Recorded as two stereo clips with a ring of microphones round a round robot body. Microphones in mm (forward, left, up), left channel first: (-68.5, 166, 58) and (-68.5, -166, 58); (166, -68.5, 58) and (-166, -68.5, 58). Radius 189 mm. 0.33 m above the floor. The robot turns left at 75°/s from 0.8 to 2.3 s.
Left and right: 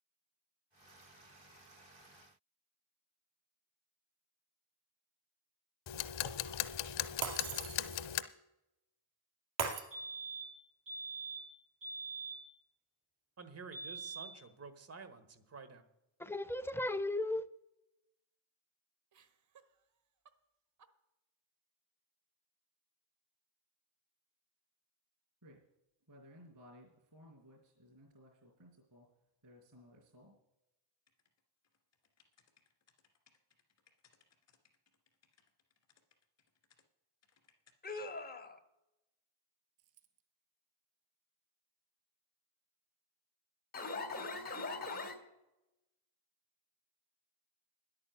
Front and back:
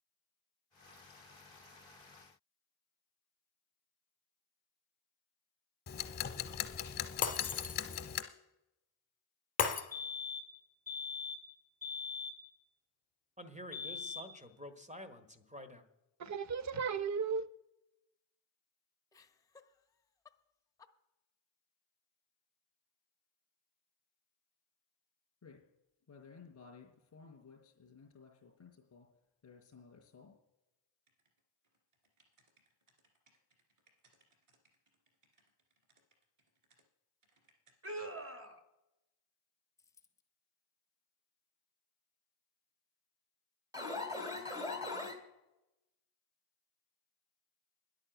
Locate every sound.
5.9 s ticking: 65° left, 0.6 m
7.2 s breaking glass: 65° right, 2.5 m
9.9 s a fire alarm: 115° right, 7.5 m
13.4 s a man speaking: 115° right, 1.4 m
16.2 s singing: 170° left, 0.5 m
19.1 s laughter: 80° right, 1.3 m
25.4 s a man speaking: 45° right, 3.5 m
31.1 s writing: 135° left, 2 m
37.8 s a scream: 145° left, 1.6 m
39.8 s a dropped coin: 80° right, 1.4 m
43.7 s an alarm: 110° left, 2 m